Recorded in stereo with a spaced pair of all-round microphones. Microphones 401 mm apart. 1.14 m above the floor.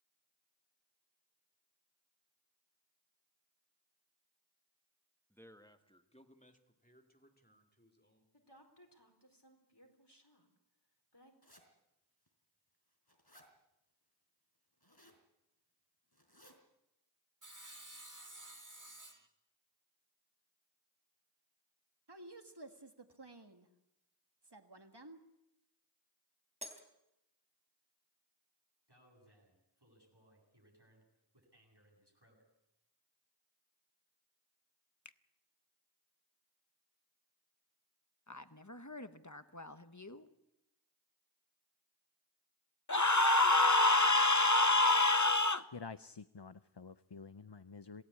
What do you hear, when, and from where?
5.3 s a man speaking: 5° left (ahead or behind), 1.4 m; by 8.2 s 25° left (ahead or behind), 4 m
8.3 s a woman speaking: 80° left, 4.5 m
11.4 s a zipper: 70° left (ahead or behind), 4 m
17.4 s sawing: 50° right (ahead or behind), 2 m
22.1 s a woman speaking: 80° right, 1.7 m
26.6 s breaking glass: 15° right (ahead or behind), 3 m
28.9 s a man speaking: 80° right, 9 m
35.0 s a finger snap: 45° left (ahead or behind), 0.7 m
38.3 s a woman speaking: 45° left (ahead or behind), 1.1 m
42.9 s a scream: 45° left (ahead or behind), 1.0 m
45.7 s a man speaking: 85° left, 0.7 m